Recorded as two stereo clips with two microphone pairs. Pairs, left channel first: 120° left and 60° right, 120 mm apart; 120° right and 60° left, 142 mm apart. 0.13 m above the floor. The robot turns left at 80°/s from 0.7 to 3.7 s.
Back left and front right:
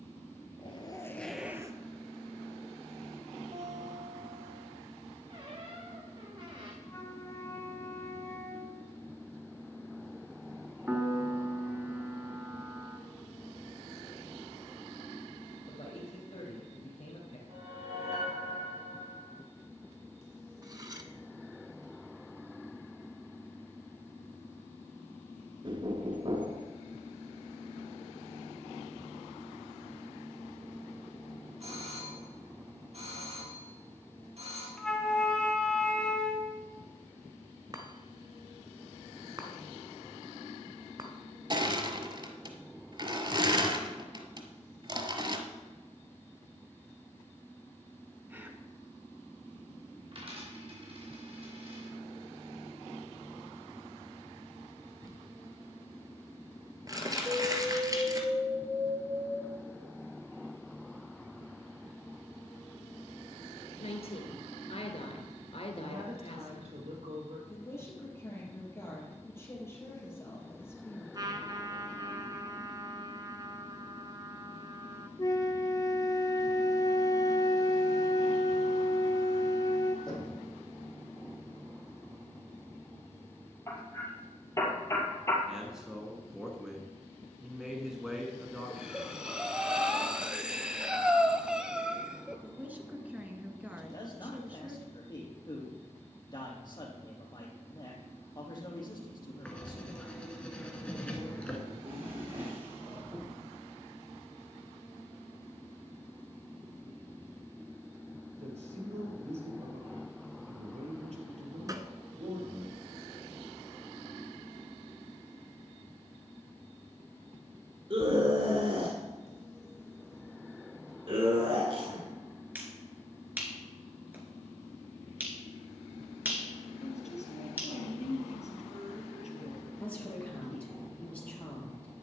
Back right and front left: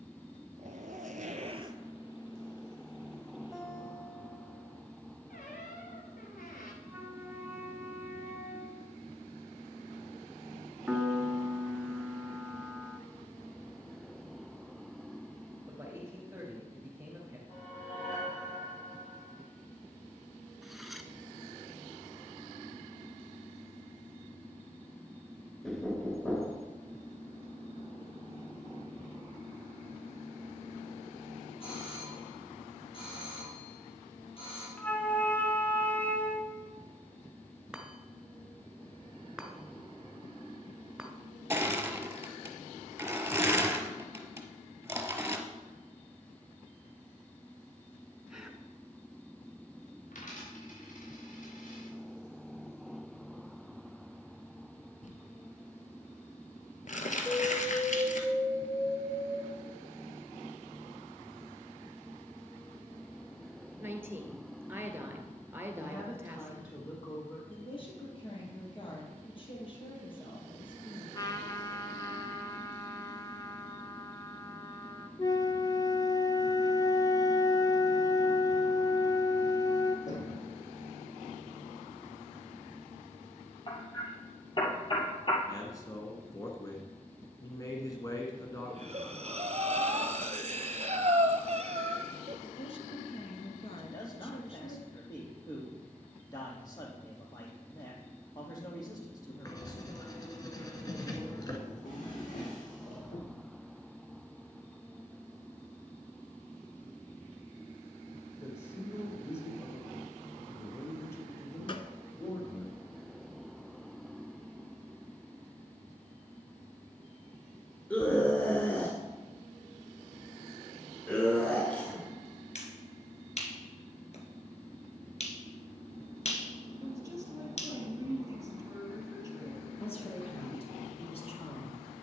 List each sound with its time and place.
0.6 s a zipper: 85° left, 0.9 m; by 1.8 s 5° right, 0.9 m
3.5 s a guitar: 30° right, 3 m; by 4.8 s 45° right, 3 m
5.3 s a squeak: 105° right, 3 m
6.8 s a flute: 110° left, 1.0 m
10.9 s a piano: 15° right, 0.8 m
15.7 s a man speaking: 125° left, 2.5 m
17.5 s a whoosh: 85° right, 5 m
20.6 s cutlery clinking: 30° right, 0.9 m
25.6 s knocking: 35° right, 1.0 m
31.6 s a doorbell: 75° right, 4 m
34.8 s a flute: 170° right, 1.3 m
37.7 s a chime: 20° right, 1.4 m
41.5 s crushing: 10° right, 1.3 m
48.3 s whispering: 20° right, 1.4 m
50.1 s a dropped coin: 100° right, 4 m
55.0 s crumpling: 115° right, 1.5 m
57.3 s an alarm: 70° right, 0.9 m
63.8 s a woman speaking: 130° left, 2.0 m
65.8 s a woman speaking: 60° right, 5 m
67.5 s a woman speaking: 170° right, 4 m
71.1 s a trumpet: 80° right, 0.9 m
75.2 s a flute: straight behind, 0.8 m
80.1 s knocking: 150° right, 5.5 m
83.7 s hammering: 175° right, 2.5 m
85.5 s a man speaking: 135° right, 1.4 m
88.7 s breathing: 25° left, 0.8 m
92.4 s a woman speaking: 125° right, 1.5 m
93.8 s a man speaking: 175° left, 4 m
99.5 s writing: 160° right, 2 m
101.7 s a drawer: 100° right, 4.5 m
108.4 s a man speaking: 50° right, 4 m
111.7 s a gunshot: 100° right, 0.8 m
117.9 s a scream: 45° right, 1.6 m
122.5 s a finger snap: 130° right, 2.5 m
126.8 s a woman speaking: 125° left, 3 m
129.8 s a woman speaking: 160° right, 3.5 m